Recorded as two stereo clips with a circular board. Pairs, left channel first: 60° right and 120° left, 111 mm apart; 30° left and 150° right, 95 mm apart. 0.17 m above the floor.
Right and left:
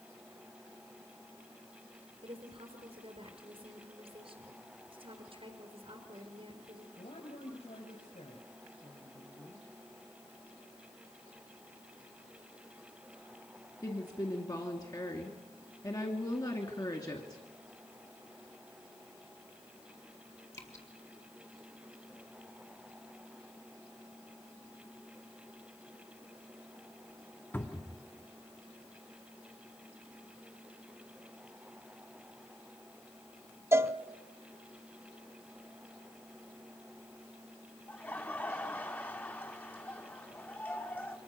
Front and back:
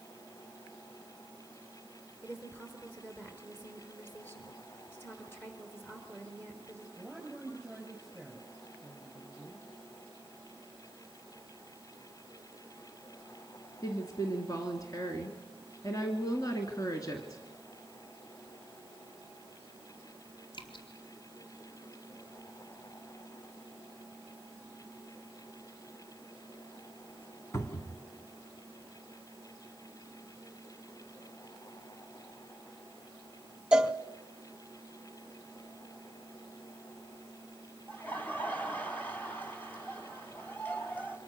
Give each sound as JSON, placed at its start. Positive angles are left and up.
{"t": 2.2, "sound": "a woman speaking", "azimuth_deg": 95, "distance_m": 3.5}
{"t": 7.0, "sound": "a woman speaking", "azimuth_deg": -55, "distance_m": 5.0}
{"t": 13.8, "sound": "a woman speaking", "azimuth_deg": -15, "distance_m": 2.5}
{"t": 20.5, "sound": "dripping", "azimuth_deg": 0, "distance_m": 3.0}
{"t": 27.5, "sound": "a cupboard door", "azimuth_deg": 0, "distance_m": 1.9}
{"t": 33.7, "sound": "a cowbell", "azimuth_deg": 135, "distance_m": 0.7}
{"t": 37.9, "sound": "laughter", "azimuth_deg": -15, "distance_m": 1.7}